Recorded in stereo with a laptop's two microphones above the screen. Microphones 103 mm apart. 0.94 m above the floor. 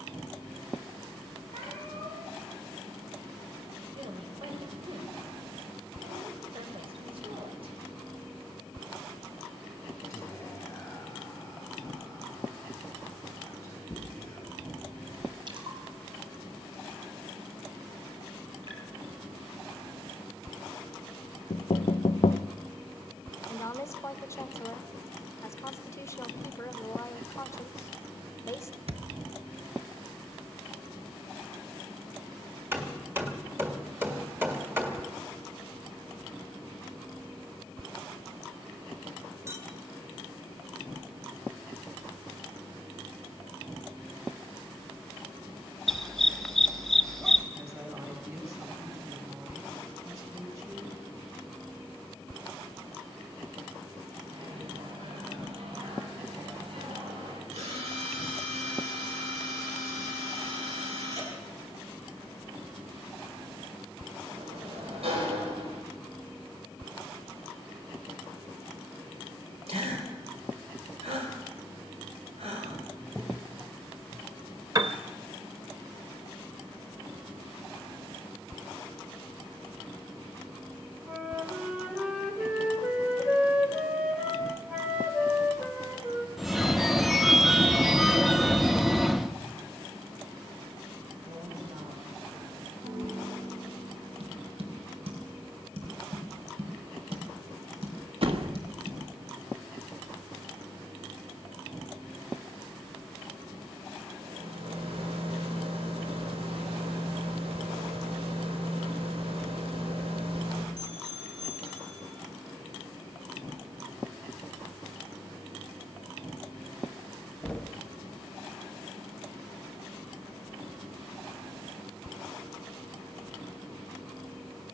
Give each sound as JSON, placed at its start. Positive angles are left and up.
{"t": 1.5, "sound": "a cat meowing", "side_deg": -75, "distance_m": 5.5}
{"t": 4.0, "sound": "a woman speaking", "side_deg": -60, "distance_m": 5.0}
{"t": 10.1, "sound": "whispering", "side_deg": 25, "distance_m": 8.5}
{"t": 15.5, "sound": "a splash", "side_deg": -50, "distance_m": 3.0}
{"t": 21.5, "sound": "knocking", "side_deg": 80, "distance_m": 0.6}
{"t": 23.5, "sound": "a woman speaking", "side_deg": 25, "distance_m": 0.7}
{"t": 28.9, "sound": "a thud", "side_deg": -70, "distance_m": 0.9}
{"t": 32.7, "sound": "hammering", "side_deg": -20, "distance_m": 1.6}
{"t": 39.5, "sound": "a clink", "side_deg": -30, "distance_m": 2.0}
{"t": 45.9, "sound": "a dog barking", "side_deg": 5, "distance_m": 1.0}
{"t": 47.5, "sound": "a woman speaking", "side_deg": -30, "distance_m": 4.5}
{"t": 54.2, "sound": "a microwave", "side_deg": -65, "distance_m": 7.5}
{"t": 57.5, "sound": "a drill", "side_deg": -85, "distance_m": 10.0}
{"t": 64.3, "sound": "a sliding door", "side_deg": -70, "distance_m": 5.5}
{"t": 69.7, "sound": "a gasp", "side_deg": -80, "distance_m": 4.0}
{"t": 73.0, "sound": "a crack", "side_deg": -15, "distance_m": 1.6}
{"t": 74.8, "sound": "a piano", "side_deg": -35, "distance_m": 0.9}
{"t": 81.1, "sound": "a flute", "side_deg": -10, "distance_m": 4.0}
{"t": 86.4, "sound": "a phone ringing", "side_deg": 0, "distance_m": 0.5}
{"t": 91.2, "sound": "a woman speaking", "side_deg": -85, "distance_m": 7.5}
{"t": 92.8, "sound": "a piano", "side_deg": -60, "distance_m": 5.0}
{"t": 94.2, "sound": "tapping", "side_deg": -70, "distance_m": 4.0}
{"t": 98.2, "sound": "a door slam", "side_deg": -60, "distance_m": 1.1}
{"t": 104.2, "sound": "a rattle", "side_deg": -70, "distance_m": 3.5}
{"t": 110.8, "sound": "a bicycle bell", "side_deg": -80, "distance_m": 5.0}
{"t": 117.4, "sound": "knocking", "side_deg": 10, "distance_m": 1.0}